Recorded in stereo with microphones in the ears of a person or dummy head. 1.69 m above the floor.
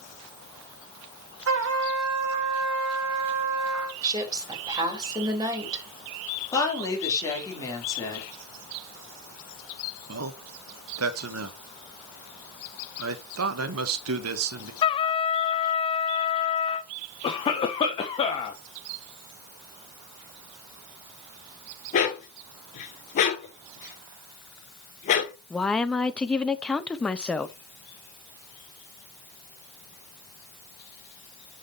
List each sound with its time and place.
1.5 s a trumpet: 75° right (ahead or behind), 2 m
4.0 s a woman speaking: 20° right (ahead or behind), 4 m
6.5 s a woman speaking: 15° left (ahead or behind), 4 m
10.1 s a man speaking: 85° right, 1.4 m
14.8 s a trumpet: 30° left (ahead or behind), 0.7 m
17.2 s a cough: 30° left (ahead or behind), 1.4 m
21.9 s a dog barking: 40° left (ahead or behind), 2 m
25.5 s a woman speaking: 5° left (ahead or behind), 0.7 m